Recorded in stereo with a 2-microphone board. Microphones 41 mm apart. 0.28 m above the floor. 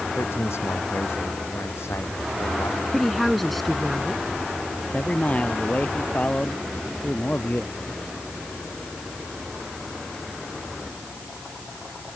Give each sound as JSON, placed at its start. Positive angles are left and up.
{"t": 0.1, "sound": "a man speaking", "side_deg": 85}
{"t": 2.9, "sound": "a woman speaking", "side_deg": 0}
{"t": 4.8, "sound": "a man speaking", "side_deg": 30}